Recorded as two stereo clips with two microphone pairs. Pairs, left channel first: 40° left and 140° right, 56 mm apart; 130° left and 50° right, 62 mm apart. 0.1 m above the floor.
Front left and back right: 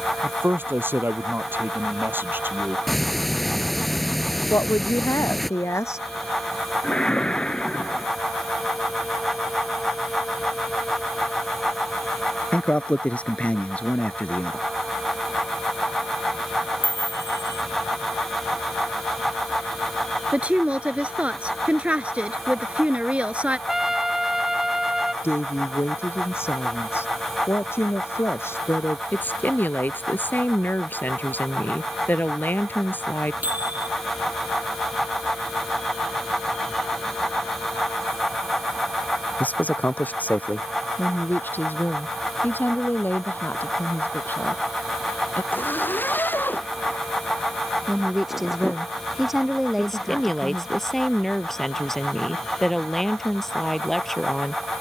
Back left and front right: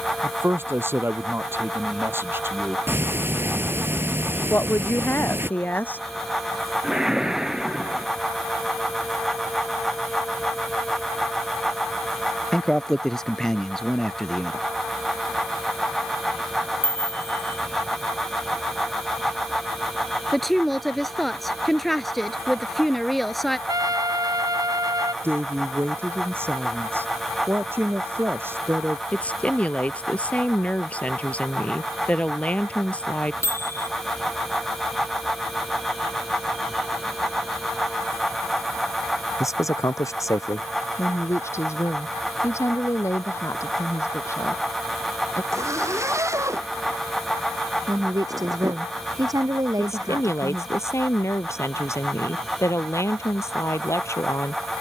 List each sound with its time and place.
0.2 s a man speaking: 95° right
2.9 s ticking: 50° right
4.5 s a woman speaking: 70° left
6.8 s a whoosh: 5° left
12.5 s a man speaking: 60° left
16.8 s a chime: 70° left
20.3 s a woman speaking: 150° right
23.7 s a trumpet: 60° right
25.2 s a woman speaking: 5° right
29.1 s a woman speaking: 70° left
33.4 s a microwave: 165° left
39.4 s a man speaking: 100° left
41.0 s a woman speaking: 90° left
45.5 s a zipper: 15° right
47.9 s a woman speaking: 55° right
49.8 s a woman speaking: 120° left